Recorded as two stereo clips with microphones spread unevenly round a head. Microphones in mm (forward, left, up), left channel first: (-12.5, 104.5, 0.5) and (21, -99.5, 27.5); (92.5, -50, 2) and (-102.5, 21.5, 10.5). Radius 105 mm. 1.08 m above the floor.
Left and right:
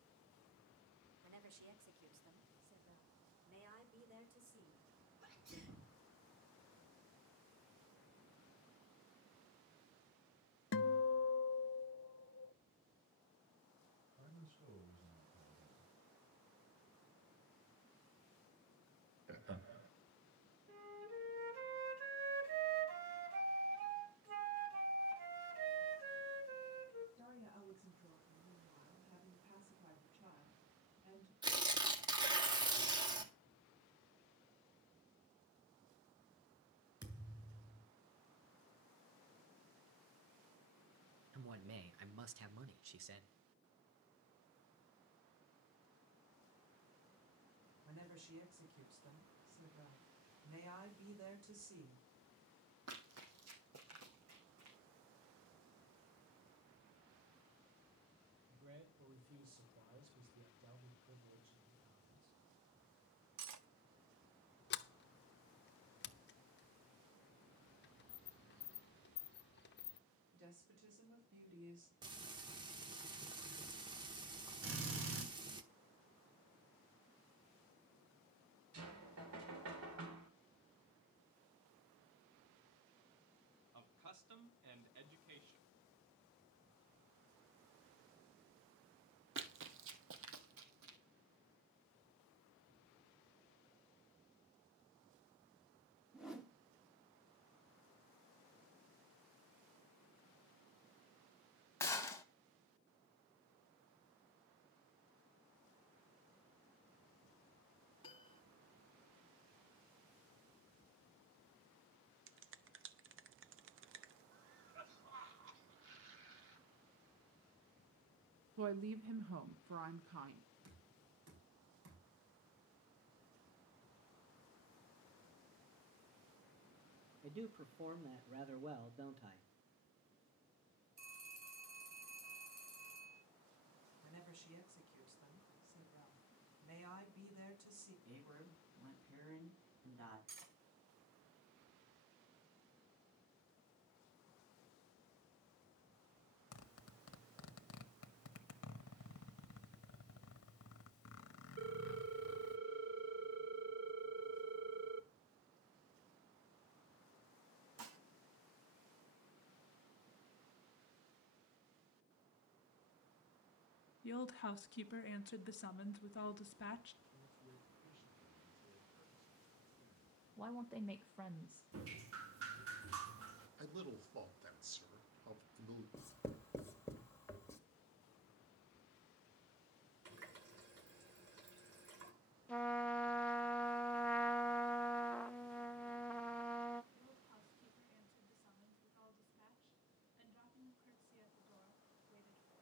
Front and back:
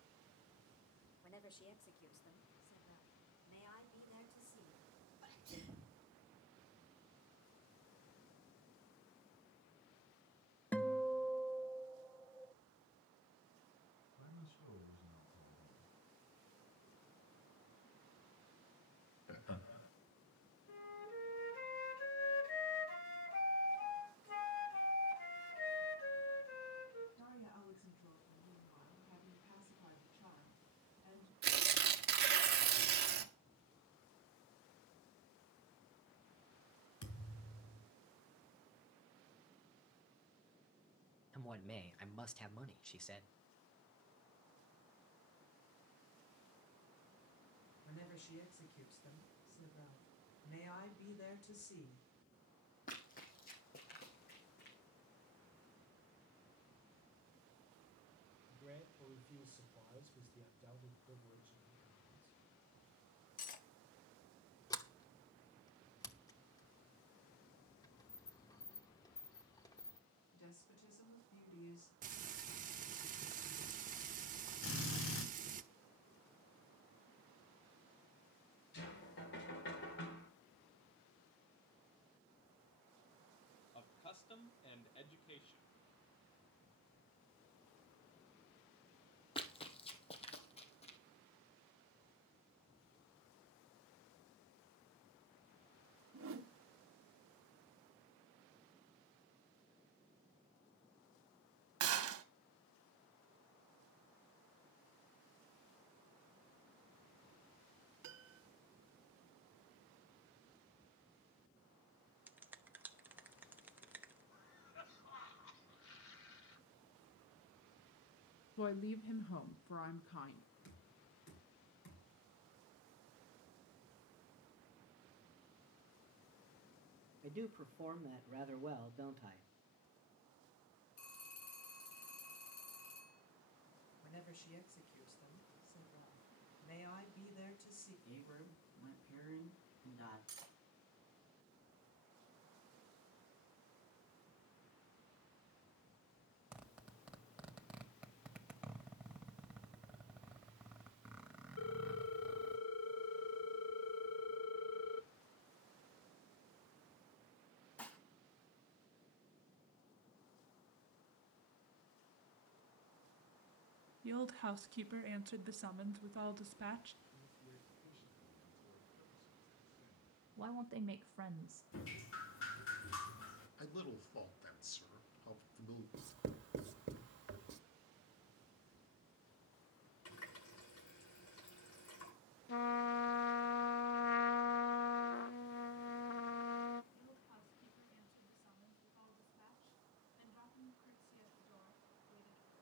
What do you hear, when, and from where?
1.2 s a woman speaking: 100° right, 2 m; by 4.8 s 20° right, 5 m
5.2 s a sneeze: 130° right, 2.5 m
10.7 s a guitar: 65° left, 0.7 m
14.2 s a man speaking: 25° right, 5.5 m
19.3 s laughter: 40° right, 1.7 m
20.7 s a flute: 55° right, 2.5 m
27.2 s a woman speaking: 20° right, 7.5 m
31.4 s tearing paper: 155° right, 1.6 m
37.0 s a thud: 10° right, 3.5 m
41.3 s a man speaking: 105° right, 1.2 m
47.9 s a woman speaking: 60° right, 5 m
52.9 s running footsteps: 75° right, 3.5 m; by 54.8 s 65° right, 5 m
58.5 s a man speaking: 120° right, 3.5 m
63.4 s cutlery clinking: 75° right, 1.1 m
64.7 s a sliding door: 55° left, 0.8 m
70.3 s a woman speaking: 40° right, 4 m
72.0 s frying: 150° right, 1.2 m
74.6 s a drill: 45° right, 4.5 m
78.7 s knocking: 60° right, 3.5 m
83.7 s a man speaking: 85° right, 2.5 m
89.3 s running footsteps: 85° right, 1.8 m
96.1 s a whoosh: 170° right, 1.4 m
101.8 s a gunshot: 175° left, 1.7 m
108.0 s a piano: 170° left, 1.4 m
112.3 s a finger snap: 120° right, 0.8 m
114.3 s a cough: 45° right, 3.5 m
118.6 s a woman speaking: 50° right, 0.8 m
120.7 s knocking: 60° right, 6 m
127.2 s a man speaking: 145° right, 1.7 m
131.0 s a phone ringing: 25° right, 6 m
134.0 s a woman speaking: 70° right, 5 m
138.1 s a man speaking: 50° right, 5.5 m
140.3 s cutlery clinking: 130° right, 3.5 m
146.5 s a zipper: 75° left, 1.0 m
151.6 s a ringtone: 35° right, 0.8 m
157.8 s dishes clattering: 105° right, 1.6 m
164.0 s a woman speaking: 125° left, 1.2 m
167.0 s a man speaking: 55° right, 8 m
170.4 s a woman speaking: 170° right, 1.0 m
171.7 s dripping: 50° right, 2.0 m
173.6 s a man speaking: 45° right, 2.5 m
175.9 s writing: straight behind, 1.2 m
180.1 s a running tap: 40° right, 9.5 m
182.5 s a trumpet: 20° left, 0.5 m
186.9 s a woman speaking: 45° right, 7.5 m